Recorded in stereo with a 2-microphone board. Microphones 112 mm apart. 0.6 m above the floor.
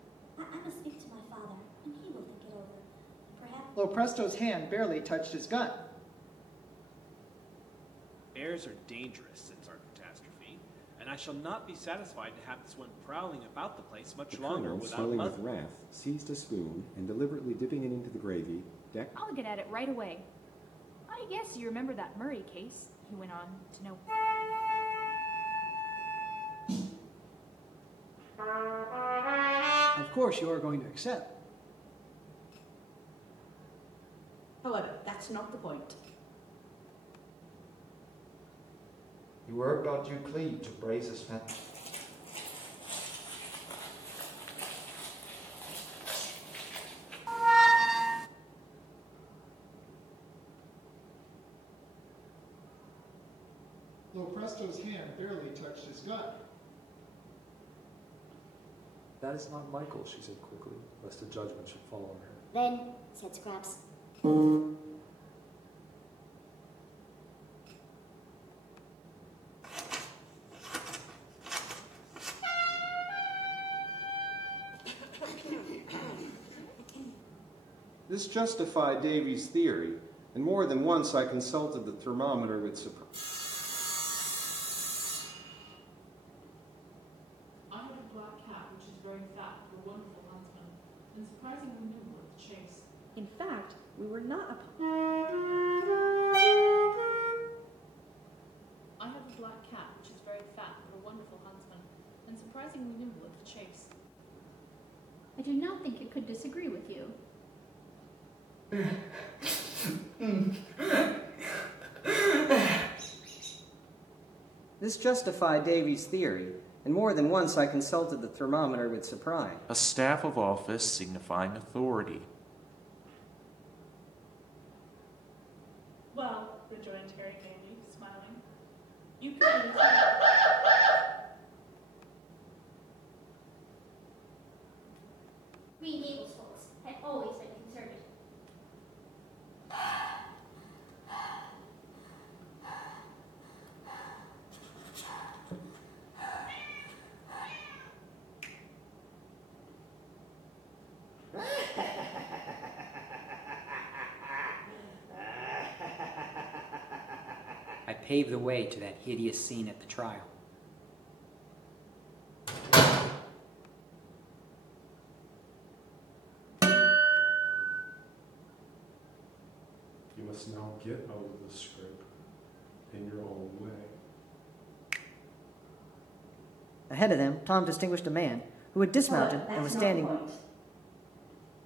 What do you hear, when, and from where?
0.4 s a woman speaking: 50° right (ahead or behind), 3 m
3.8 s a woman speaking: 10° left (ahead or behind), 1.2 m
8.3 s a man speaking: 5° right (ahead or behind), 0.7 m
14.3 s a man speaking: 20° left (ahead or behind), 0.6 m
19.1 s a woman speaking: 15° left (ahead or behind), 0.6 m
24.1 s a flute: 20° left (ahead or behind), 1.3 m
26.7 s a snare drum: 10° right (ahead or behind), 6.5 m
28.4 s a trumpet: 20° right (ahead or behind), 7 m
30.0 s a man speaking: 10° left (ahead or behind), 0.8 m
34.6 s a woman speaking: 50° left (ahead or behind), 1.9 m
39.5 s a man speaking: 5° left (ahead or behind), 1.9 m
41.5 s footsteps: 65° left (ahead or behind), 1.7 m; by 47.2 s 10° left (ahead or behind), 4 m
47.3 s a squeak: 5° right (ahead or behind), 0.5 m
54.1 s a woman speaking: 80° right, 5 m
59.2 s a man speaking: 25° right (ahead or behind), 1.5 m
62.5 s a woman speaking: 50° left (ahead or behind), 1.4 m
64.2 s a piano: 70° right (ahead or behind), 1.5 m
69.6 s scissors: 5° right (ahead or behind), 1.4 m
72.4 s a trumpet: 50° left (ahead or behind), 5.5 m
74.7 s throat clearing: 55° left (ahead or behind), 0.8 m
78.1 s a man speaking: 35° right (ahead or behind), 1.1 m
83.1 s sawing: 60° right (ahead or behind), 4 m
87.7 s a woman speaking: 80° right, 7 m
93.2 s a woman speaking: 45° right (ahead or behind), 0.9 m
94.8 s a flute: 70° right (ahead or behind), 2 m
96.3 s a violin: 30° right (ahead or behind), 4 m
99.0 s a woman speaking: 55° left (ahead or behind), 2 m
105.4 s a woman speaking: 20° left (ahead or behind), 1.3 m
108.7 s crying: 10° right (ahead or behind), 2 m
113.0 s a squeak: 10° left (ahead or behind), 6 m
114.8 s a man speaking: 25° left (ahead or behind), 0.8 m
119.7 s a man speaking: 5° left (ahead or behind), 0.7 m
126.1 s a woman speaking: 50° right (ahead or behind), 3 m
129.4 s a scream: 80° right, 6.5 m
135.8 s a woman speaking: 15° right (ahead or behind), 4 m
139.7 s breathing: 45° left (ahead or behind), 1.5 m
146.5 s a cat meowing: 5° left (ahead or behind), 7 m
148.4 s a finger snap: 75° left (ahead or behind), 2.5 m
151.3 s laughter: 25° right (ahead or behind), 1.4 m
157.9 s a man speaking: 15° right (ahead or behind), 1.0 m
162.5 s a door slam: 45° left (ahead or behind), 1.5 m
166.6 s a guitar: 30° right (ahead or behind), 1.1 m
170.2 s a man speaking: 5° left (ahead or behind), 6 m
174.9 s a finger snap: 5° right (ahead or behind), 0.5 m
176.9 s a man speaking: 20° left (ahead or behind), 0.5 m
179.1 s a woman speaking: 30° right (ahead or behind), 4 m